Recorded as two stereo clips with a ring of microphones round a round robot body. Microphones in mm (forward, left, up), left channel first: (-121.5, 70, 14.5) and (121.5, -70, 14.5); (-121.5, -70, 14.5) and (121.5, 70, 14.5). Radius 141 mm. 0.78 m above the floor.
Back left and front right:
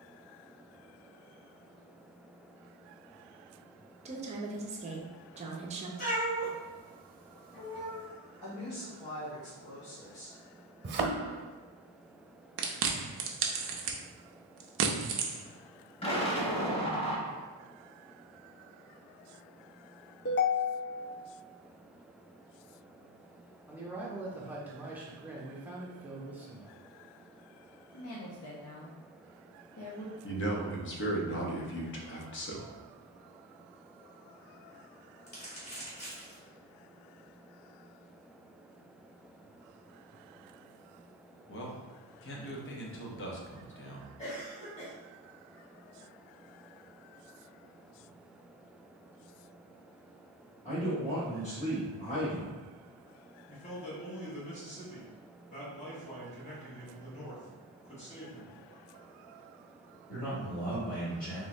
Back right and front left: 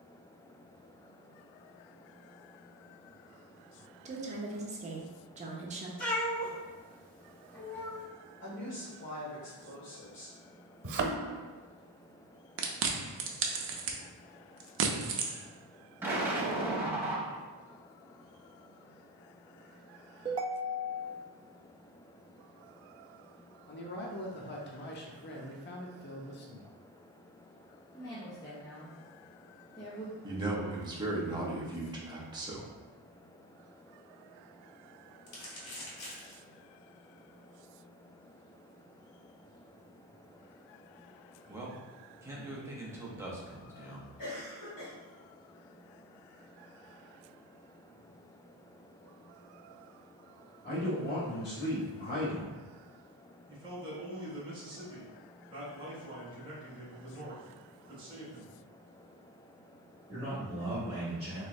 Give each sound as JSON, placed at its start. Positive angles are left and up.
{"t": 4.0, "sound": "a woman speaking", "azimuth_deg": 0, "distance_m": 0.6}
{"t": 6.0, "sound": "a cat meowing", "azimuth_deg": 150, "distance_m": 2.0}
{"t": 8.4, "sound": "a woman speaking", "azimuth_deg": 165, "distance_m": 1.1}
{"t": 10.8, "sound": "a thud", "azimuth_deg": 20, "distance_m": 0.9}
{"t": 12.6, "sound": "chewing", "azimuth_deg": 0, "distance_m": 0.5}
{"t": 16.0, "sound": "an explosion", "azimuth_deg": 105, "distance_m": 0.6}
{"t": 20.2, "sound": "a ringtone", "azimuth_deg": 100, "distance_m": 0.6}
{"t": 23.7, "sound": "a man speaking", "azimuth_deg": -115, "distance_m": 0.5}
{"t": 27.9, "sound": "a woman speaking", "azimuth_deg": 135, "distance_m": 0.6}
{"t": 30.2, "sound": "a man speaking", "azimuth_deg": 105, "distance_m": 0.8}
{"t": 35.3, "sound": "crumpling", "azimuth_deg": -155, "distance_m": 1.6}
{"t": 41.5, "sound": "a man speaking", "azimuth_deg": 110, "distance_m": 0.8}
{"t": 44.2, "sound": "a cough", "azimuth_deg": -145, "distance_m": 1.5}
{"t": 50.6, "sound": "a man speaking", "azimuth_deg": -160, "distance_m": 1.3}
{"t": 53.5, "sound": "a man speaking", "azimuth_deg": 95, "distance_m": 1.2}
{"t": 60.1, "sound": "a man speaking", "azimuth_deg": 95, "distance_m": 1.5}